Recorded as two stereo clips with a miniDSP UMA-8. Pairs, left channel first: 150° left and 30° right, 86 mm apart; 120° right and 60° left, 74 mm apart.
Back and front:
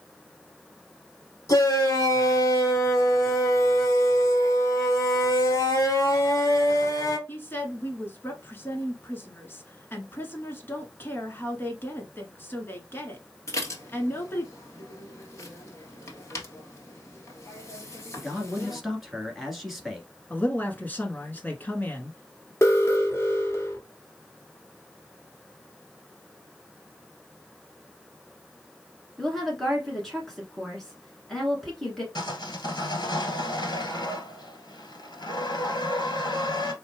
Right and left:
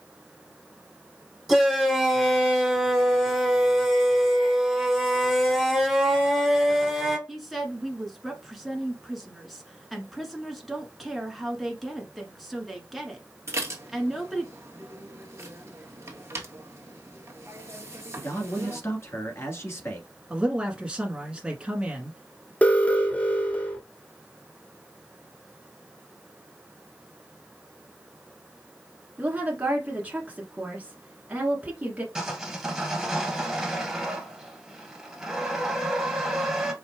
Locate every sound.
1.5 s a shout: 145° left, 1.4 m
7.3 s a woman speaking: 155° left, 1.2 m
13.5 s dishes clattering: 105° left, 1.3 m
18.2 s a man speaking: 120° right, 1.4 m
20.3 s a man speaking: 120° left, 1.1 m
22.6 s an alarm: 175° right, 1.2 m
29.2 s a woman speaking: 70° left, 1.1 m
32.1 s sawing: 140° left, 1.3 m